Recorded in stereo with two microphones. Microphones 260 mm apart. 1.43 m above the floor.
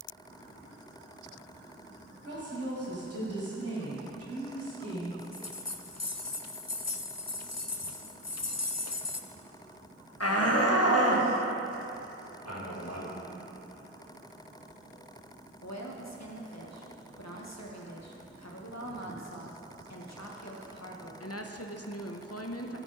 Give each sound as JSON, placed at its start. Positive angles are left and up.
{"t": 2.2, "sound": "a woman speaking", "side_deg": -65, "distance_m": 3.5}
{"t": 5.2, "sound": "a bell", "side_deg": 75, "distance_m": 0.5}
{"t": 10.2, "sound": "a shout", "side_deg": 65, "distance_m": 1.4}
{"t": 12.4, "sound": "a man speaking", "side_deg": 70, "distance_m": 2.0}
{"t": 15.6, "sound": "a woman speaking", "side_deg": 90, "distance_m": 1.4}
{"t": 21.2, "sound": "a woman speaking", "side_deg": 65, "distance_m": 0.8}